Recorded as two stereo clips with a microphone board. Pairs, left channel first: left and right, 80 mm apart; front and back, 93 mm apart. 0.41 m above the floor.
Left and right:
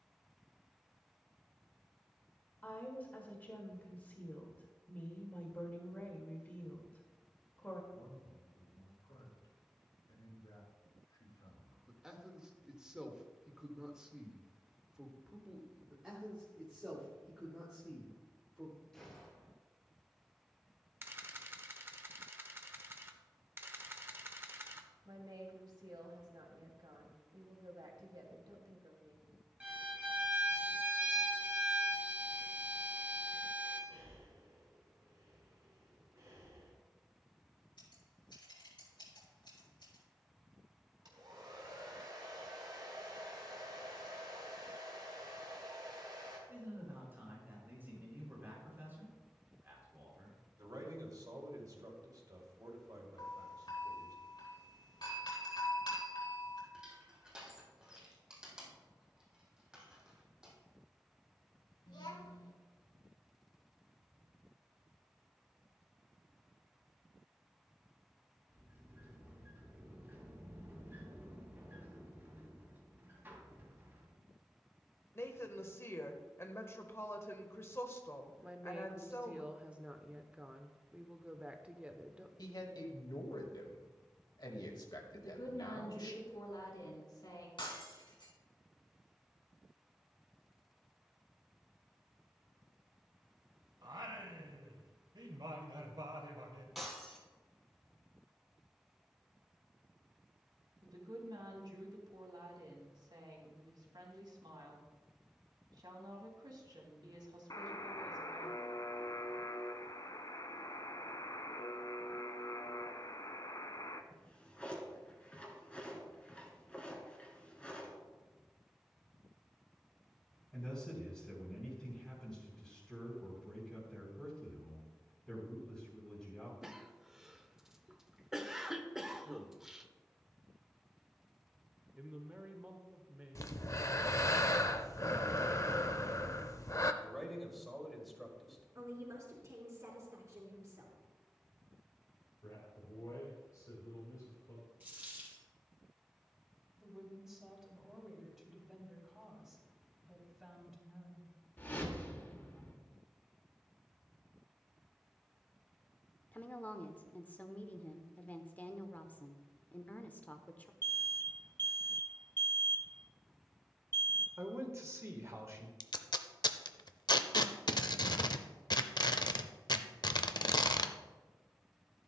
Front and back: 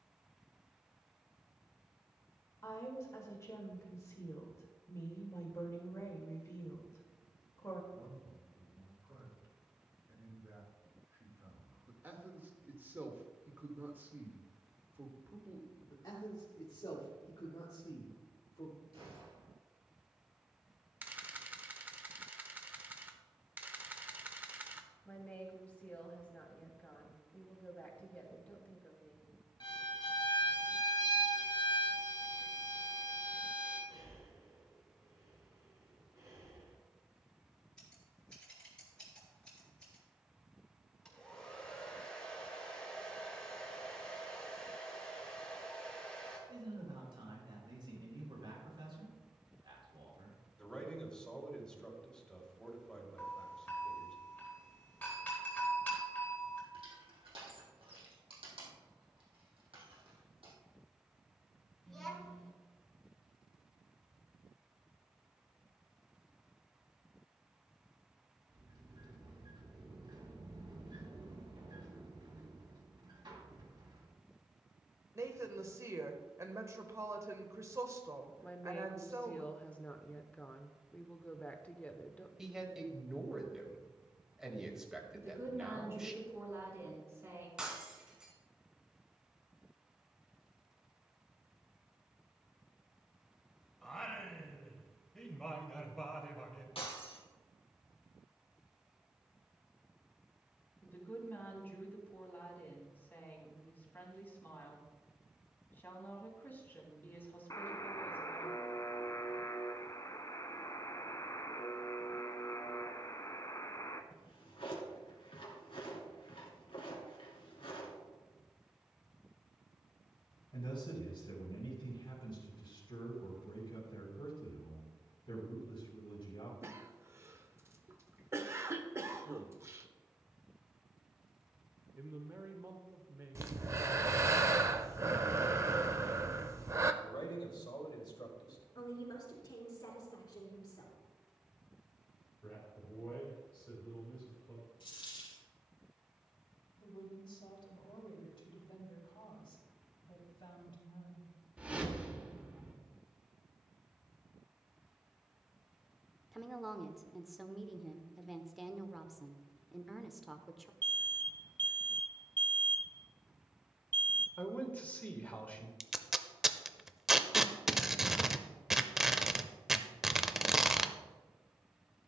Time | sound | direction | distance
2.6 | a woman speaking | 30° left | 1.7 m
7.9 | a man speaking | 120° left | 4.5 m
11.9 | a man speaking | 160° right | 1.4 m
15.9 | a man speaking | 15° right | 2 m
18.9 | a gunshot | 175° left | 3 m
21.0 | a camera shutter | 125° right | 0.8 m
25.1 | a woman speaking | 75° right | 2.5 m
29.6 | a violin | 15° right | 2.5 m
33.9 | breathing | 135° right | 3.5 m
37.8 | scissors | 80° left | 4.5 m
41.0 | a hair dryer | 80° right | 3.5 m
46.5 | a man speaking | 155° right | 4.5 m
50.6 | a man speaking | 80° right | 2 m
53.2 | a doorbell | 70° left | 4 m
56.7 | crushing | 170° right | 3.5 m
61.9 | a child speaking | 85° left | 3 m
68.5 | a sliding door | 150° right | 2.5 m
75.2 | a woman speaking | 135° left | 1.3 m
78.4 | a woman speaking | 45° right | 0.8 m
82.4 | a man speaking | 95° left | 1.8 m
85.1 | a woman speaking | 120° left | 4 m
87.6 | breaking glass | 100° left | 2.5 m
93.8 | singing | 85° right | 1.4 m
96.8 | breaking glass | 5° right | 2.5 m
100.8 | a woman speaking | 65° right | 3 m
107.5 | a buzzer | 50° left | 0.8 m
114.1 | a drawer | 15° left | 2.5 m
120.5 | a man speaking | 5° left | 3 m
126.6 | a cough | 170° right | 0.8 m
131.9 | a man speaking | 145° right | 0.9 m
133.3 | breathing | 130° left | 0.6 m
137.0 | a man speaking | straight ahead | 2 m
138.8 | a woman speaking | 40° right | 4 m
142.4 | a man speaking | 70° left | 2.5 m
144.8 | a dropped coin | 25° right | 3.5 m
146.8 | a woman speaking | 5° right | 3 m
151.6 | a whoosh | 120° left | 1.6 m
156.3 | a woman speaking | 95° left | 0.8 m
160.8 | an alarm | 55° left | 0.5 m
164.4 | a man speaking | 65° right | 1.3 m
165.8 | tape being pulled | 95° left | 0.6 m